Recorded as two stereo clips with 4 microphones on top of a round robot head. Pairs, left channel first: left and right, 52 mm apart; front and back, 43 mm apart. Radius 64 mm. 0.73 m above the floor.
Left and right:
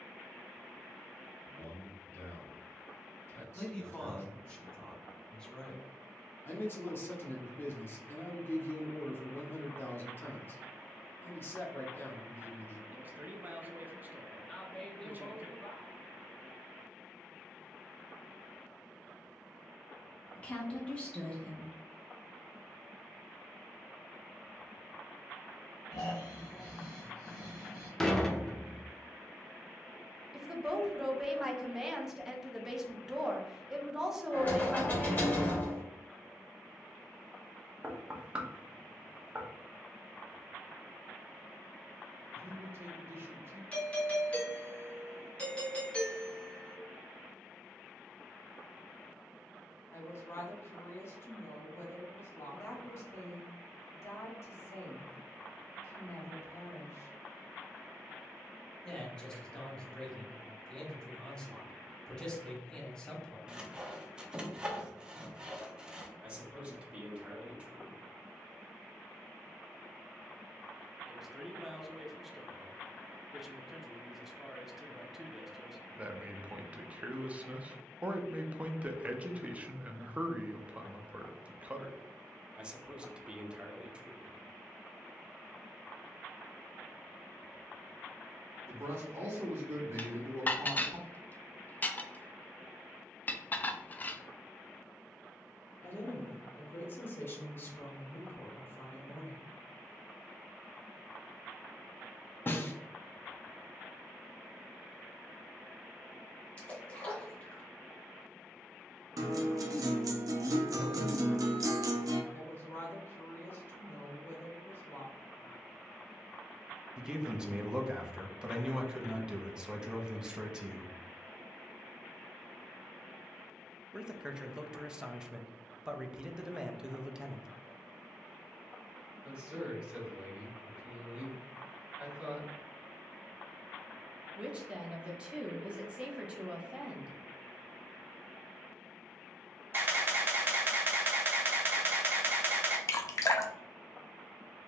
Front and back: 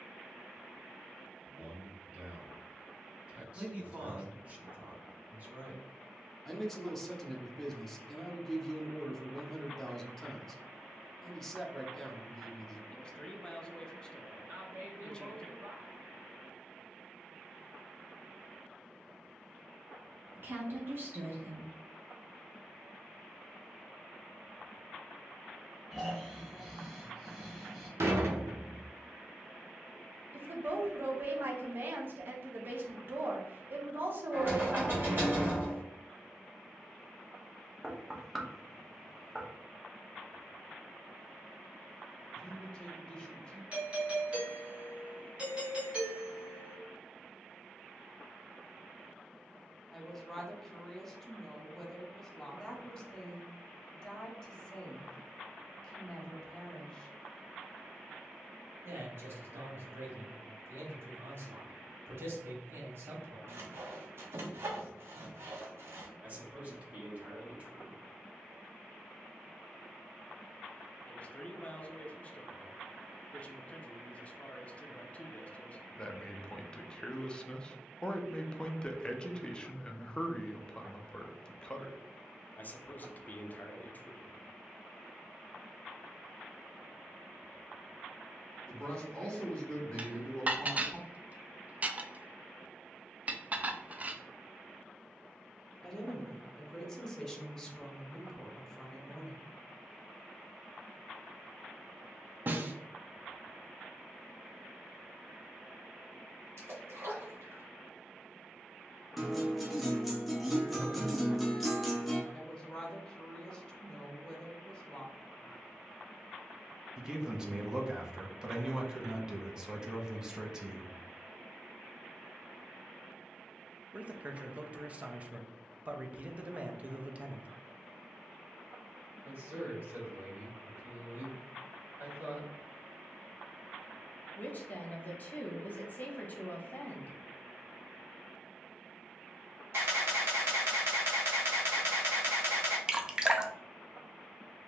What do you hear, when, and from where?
1.4 s a man speaking: 115° left, 1.9 m
3.5 s a man speaking: 155° left, 1.4 m
6.5 s a man speaking: 80° left, 0.9 m
12.9 s a man speaking: 65° right, 0.6 m
14.5 s a woman speaking: 165° left, 1.5 m
20.4 s a woman speaking: 155° left, 0.9 m
25.9 s snoring: 90° left, 1.1 m
28.0 s dishes clattering: 170° left, 0.9 m
30.3 s a woman speaking: 170° right, 0.9 m
34.3 s knocking: 145° left, 2.0 m
37.8 s knocking: 85° right, 0.8 m
42.3 s a man speaking: 70° right, 1.1 m
43.7 s a doorbell: 140° left, 1.7 m
49.9 s a woman speaking: 80° left, 1.0 m
52.5 s a woman speaking: 75° left, 1.6 m
58.9 s a man speaking: 165° left, 1.3 m
63.5 s sawing: 165° right, 0.7 m
66.2 s a man speaking: 150° right, 1.6 m
71.1 s a man speaking: 10° right, 0.7 m
76.0 s a man speaking: 55° right, 0.5 m
82.6 s a man speaking: 25° right, 0.6 m
88.7 s a man speaking: 70° right, 1.0 m
90.0 s dishes clattering: 135° left, 0.5 m
95.8 s a woman speaking: 75° left, 1.2 m
102.5 s a snare drum: 135° left, 0.6 m
106.6 s a splash: 155° left, 1.1 m
109.2 s a guitar: 90° right, 0.5 m
112.3 s a woman speaking: 70° left, 1.1 m
117.0 s a man speaking: 140° right, 0.8 m
123.9 s a man speaking: 160° right, 0.6 m
129.2 s a man speaking: 160° right, 1.8 m
134.4 s a woman speaking: 30° right, 0.9 m
139.7 s a camera shutter: 140° right, 0.7 m
142.9 s dripping: 105° left, 0.5 m